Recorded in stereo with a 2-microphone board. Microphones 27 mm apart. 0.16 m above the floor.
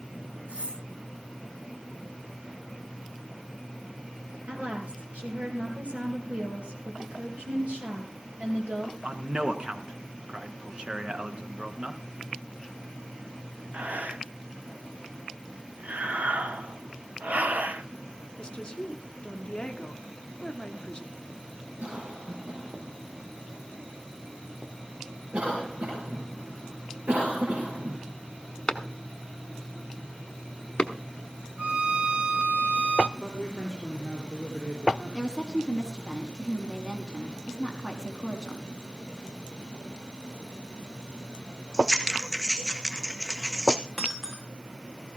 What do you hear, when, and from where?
0.5 s cutlery clinking: 60° right (ahead or behind), 8 m
4.5 s a woman speaking: 60° right (ahead or behind), 3.5 m
9.0 s a man speaking: 45° right (ahead or behind), 1.5 m
13.7 s breathing: 80° right, 0.7 m
18.4 s a woman speaking: 30° left (ahead or behind), 1.3 m
21.8 s a cough: 70° right (ahead or behind), 5 m
28.7 s a clap: 25° left (ahead or behind), 0.9 m
31.6 s a violin: 60° right (ahead or behind), 1.0 m
33.2 s a man speaking: 20° left (ahead or behind), 3.5 m
35.1 s a woman speaking: 25° right (ahead or behind), 1.9 m
41.7 s scissors: 10° left (ahead or behind), 1.6 m
44.0 s breaking glass: 15° left (ahead or behind), 2.5 m